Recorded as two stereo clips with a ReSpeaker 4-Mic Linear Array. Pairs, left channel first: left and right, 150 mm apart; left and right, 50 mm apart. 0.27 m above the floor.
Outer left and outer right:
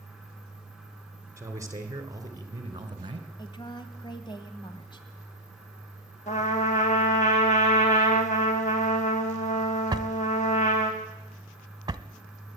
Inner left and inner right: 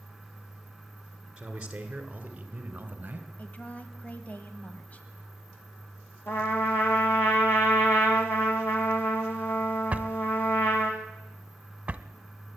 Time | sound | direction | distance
1.4 | a man speaking | 20° right (ahead or behind) | 3.5 m
3.4 | a woman speaking | 30° left (ahead or behind) | 1.3 m
6.3 | a trumpet | 50° left (ahead or behind) | 3 m
9.9 | a drawer | 25° right (ahead or behind) | 0.9 m